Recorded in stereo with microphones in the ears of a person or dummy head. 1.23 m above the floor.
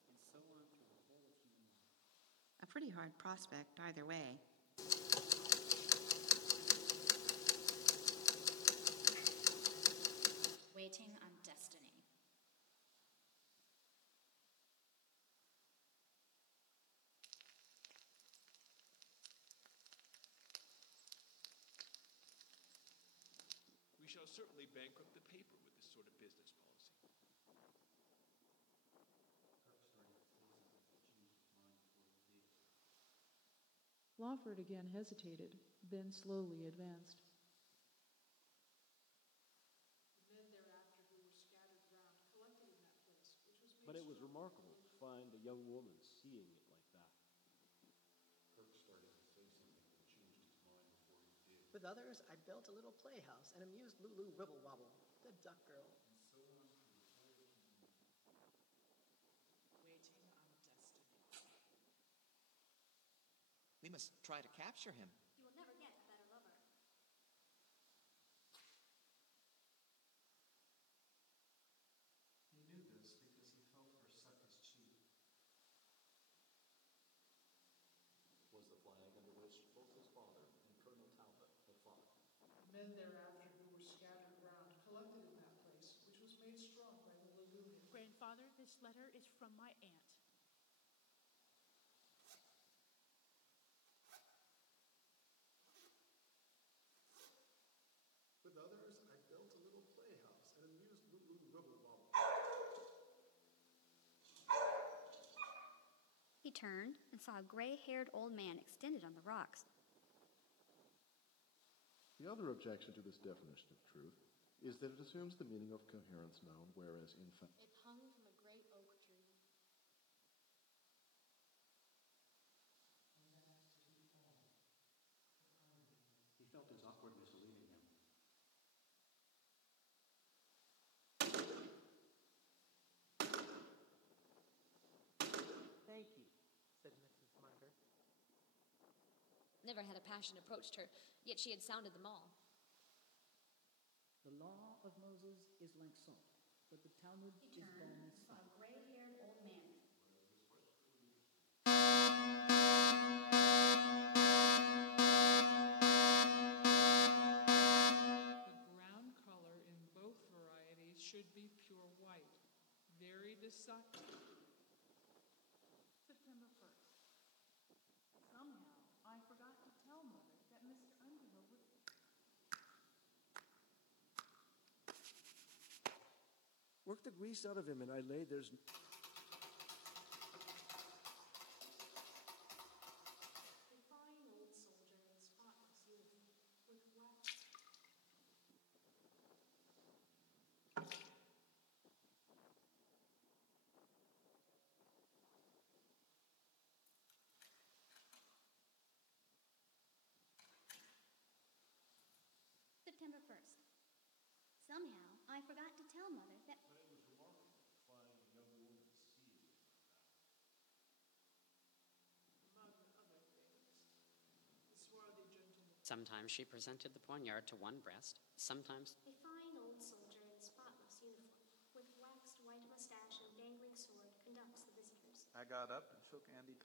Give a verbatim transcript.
A pretty hard prospect either way. Waiting on destiny. We shall certainly bankrupt the paper with this sort of business policy. Lawford again hesitated, then slowly advanced. The men thereafter who were scattered round collected in that place, which was but it was remarkable to find a young woman seeing it like that. Kirk started to say something and changed his mind before he did. With others, I built a little playhouse and amused Lulu Wibble Wobble, the duck girl. And so on through waiting on destiny. We must try to capture him. You will never get a better lover. He knew this because he felt her suck his cheek. Was the flag under which both his father and Colonel Talbot had fought. Men thereafter who were scattered around collected in that place, which was made strong by the lagoon. Grandfather, this letter is from my aunt. With others, I built a little playhouse and amused Lulu Wibble Wobble. He turned and saw a gray-haired old man extended on the rocks. The other objection to this definition of truth is that it assumes the meaning of coherence known, whereas in fact it hung from a great oak tree. He felt his awkwardness leaving him. Thank you, said Missus Munger. Never had a passion approached her, yet she had sounded them all. The law of Moses is like salt, but the Talmud he is balm and saw a gray-haired old man. The ground color in both varieties should be pure white, very deceptive. September first. Somehow, I forgot to tell Mother that Mister Underhill was... Work the grease out of him, and I lay there's... September first. Somehow, I forgot to tell Mother that... But it was remarkable to find a young woman seeing it like that. Among other things, the swarthy gentleman... Sometimes she presented the poignard to one breast, sometimes... A fine old soldier in spotless uniform, with waxed white mustache and dangling sword, conducts the visitors. I got up and shook Andy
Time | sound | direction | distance
0.1 | a man speaking | 60° right (ahead or behind) | 2 m
2.6 | a woman speaking | 55° right (ahead or behind) | 0.6 m
4.8 | ticking | 20° left (ahead or behind) | 1.1 m
10.7 | a woman speaking | 45° right (ahead or behind) | 2 m
17.2 | frying | 45° right (ahead or behind) | 0.7 m
24.0 | a man speaking | 50° left (ahead or behind) | 1.4 m
29.6 | a man speaking | 45° right (ahead or behind) | 8 m
34.2 | a woman speaking | 5° right (ahead or behind) | 0.6 m
40.2 | a woman speaking | 80° left | 5 m
43.9 | a man speaking | 35° left (ahead or behind) | 0.6 m
48.5 | a man speaking | 40° right (ahead or behind) | 5 m
51.7 | a man speaking | 5° right (ahead or behind) | 1.2 m
56.0 | a man speaking | 70° left (ahead or behind) | 5.5 m
59.8 | a woman speaking | 40° right (ahead or behind) | 3.5 m
61.3 | tearing paper | 75° right (ahead or behind) | 4 m
63.8 | a man speaking | 40° right (ahead or behind) | 0.8 m
65.4 | a woman speaking | 80° left | 3 m
68.5 | crumpling | 30° left (ahead or behind) | 6.5 m
72.5 | a man speaking | 5° left (ahead or behind) | 7 m
78.5 | a man speaking | 25° right (ahead or behind) | 3 m
82.6 | a woman speaking | 70° left (ahead or behind) | 6.5 m
87.9 | a woman speaking | 45° left (ahead or behind) | 0.9 m
92.2 | a zipper | 65° right (ahead or behind) | 2.5 m
98.4 | a man speaking | 60° right (ahead or behind) | 3 m
102.1 | a dog barking | 75° right (ahead or behind) | 5 m
106.4 | a woman speaking | 80° left | 0.6 m
112.2 | a man speaking | 30° left (ahead or behind) | 0.7 m
117.6 | a woman speaking | 25° right (ahead or behind) | 2 m
123.1 | a woman speaking | 75° left (ahead or behind) | 8 m
126.4 | a man speaking | 80° left | 3 m
131.2 | a gunshot | 60° right (ahead or behind) | 1.7 m
135.9 | a woman speaking | 15° right (ahead or behind) | 0.7 m
139.6 | a woman speaking | 30° left (ahead or behind) | 0.9 m
144.2 | a man speaking | 50° right (ahead or behind) | 0.9 m
147.4 | a woman speaking | 35° right (ahead or behind) | 5 m
149.9 | a man speaking | 25° left (ahead or behind) | 8 m
151.7 | a fire alarm | 50° left (ahead or behind) | 3 m
158.4 | a woman speaking | 45° left (ahead or behind) | 1.9 m
163.9 | a gunshot | 40° left (ahead or behind) | 6 m
166.1 | a woman speaking | 20° left (ahead or behind) | 2 m
171.9 | a clap | 55° right (ahead or behind) | 0.6 m
176.9 | a man speaking | 30° left (ahead or behind) | 0.5 m
178.7 | tapping | 15° left (ahead or behind) | 6.5 m
183.7 | a woman speaking | 55° right (ahead or behind) | 4 m
187.2 | a splash | 60° left (ahead or behind) | 1.1 m
190.8 | knocking | 80° right | 1.6 m
196.9 | keys jangling | 65° left (ahead or behind) | 5 m
202.9 | a woman speaking | 40° right (ahead or behind) | 1.0 m
206.7 | a man speaking | 15° right (ahead or behind) | 8 m
212.4 | a woman speaking | 60° right (ahead or behind) | 4 m
215.8 | a man speaking | 50° left (ahead or behind) | 0.6 m
219.1 | a woman speaking | 75° left (ahead or behind) | 3.5 m
225.3 | a man speaking | 15° right (ahead or behind) | 1.1 m